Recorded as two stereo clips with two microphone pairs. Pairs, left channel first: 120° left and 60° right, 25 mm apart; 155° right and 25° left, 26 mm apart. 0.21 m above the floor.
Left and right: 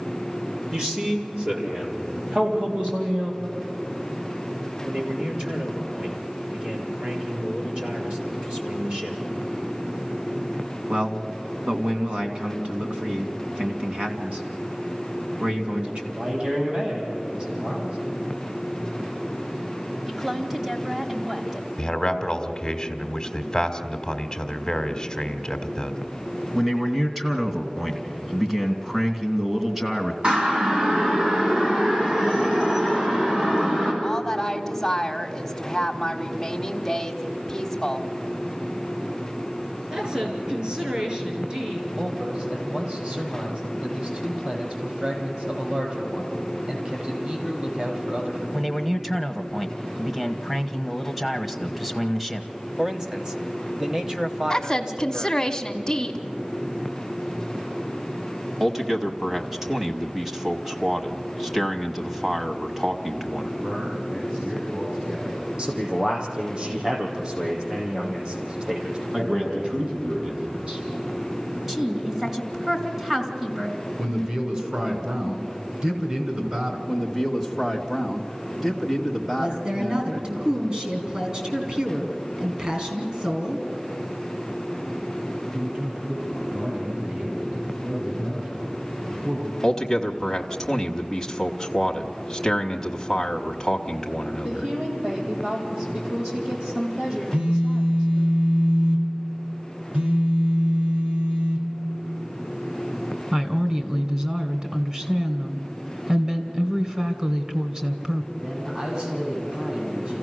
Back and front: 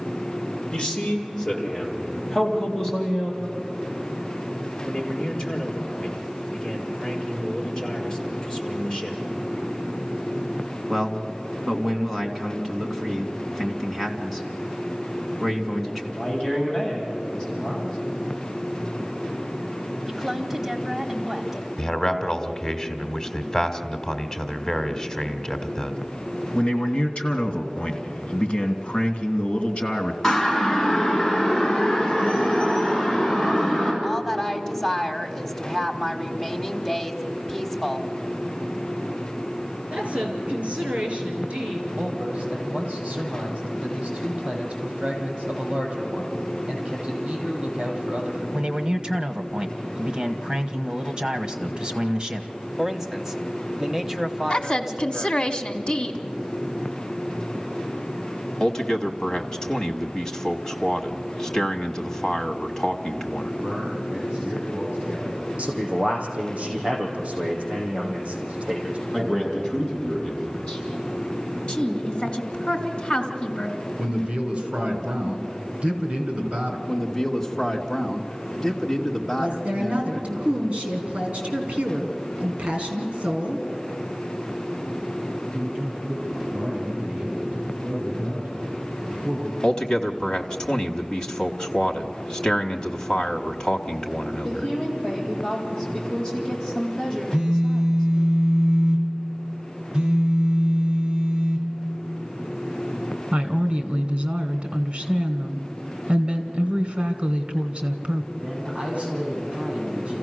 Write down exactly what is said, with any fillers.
You see, said Anne, how helpless I am. When they were near Turnover Point, he began cranking the little gyroscope to swing the ship. Well, but when will I come to look for you if anything happens? Where are you going to try? Why are you carrying your bag? Is it marked? He clung to Deborah and whacked it. They had a rapid altercation in which they fastened upon each other various strange epithets. When they were near Turnover Point, he began cranking the little gyroscope. All that I desire is to have my remaining days peaceful. That's a consideration indeed. Olbers at once surmised that these two planets were fragments of a larger one, and kept an eager lookout for other. When they were near Turnover Point, he began cranking the little gyroscope to swing the ship. For instance, the nature of fire... That's a consideration indeed. Altogether, perhaps twenty of the beast folk squatted, staring into the fire or talking to one another. This will be the last thing she ever persuades any young ensign to take her to. I grant the truth of your ignorance. She is such a perfect housekeeper. When the veal is fried brown, dip it into the batter. When the veal is fried brown, dip it into the batter. Was there another to whom she had pledged her pure and passionate soul? Altogether, perhaps twenty of the beast folk squatted, staring into the fire or talking to one another. The hearing baby balks because he gets some pleasure in his eyes. I ardently desired to understand them, and bent every faculty towards that purpose. Then isolated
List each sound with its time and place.
0.7 s a man speaking: 100° right, 4 m; by 3.5 s 80° right, 6 m
4.8 s a man speaking: 95° right, 4 m
10.9 s a man speaking: 70° right, 2.5 m
16.1 s a man speaking: 100° right, 9 m
20.1 s a woman speaking: 50° right, 1.6 m
21.8 s a man speaking: 165° left, 1.3 m
26.6 s a man speaking: 130° right, 2.5 m
30.2 s a siren: 85° right, 2.5 m; by 33.9 s 100° right, 6.5 m
34.0 s a woman speaking: 175° right, 1.4 m
39.9 s a woman speaking: 10° right, 5.5 m
42.0 s a man speaking: 20° right, 6.5 m
48.5 s a man speaking: 20° left, 1.4 m
52.8 s a man speaking: 40° right, 1.0 m
54.5 s a woman speaking: straight behind, 1.4 m
58.6 s a man speaking: 115° right, 1.3 m
63.6 s a man speaking: 15° right, 6.5 m
65.6 s a man speaking: 10° right, 7.5 m
69.1 s a man speaking: 105° right, 7 m
71.7 s a woman speaking: 125° right, 2.5 m
74.0 s a man speaking: 15° right, 3 m
76.9 s a man speaking: 105° right, 1.4 m
79.4 s a woman speaking: 10° right, 4 m
85.5 s a man speaking: 15° right, 7.5 m
89.6 s a man speaking: 165° right, 1.1 m
94.4 s a woman speaking: 85° right, 7.5 m
97.3 s a phone buzzing: 40° right, 2.5 m
103.3 s a woman speaking: 10° right, 1.9 m
108.4 s a man speaking: 20° right, 8.5 m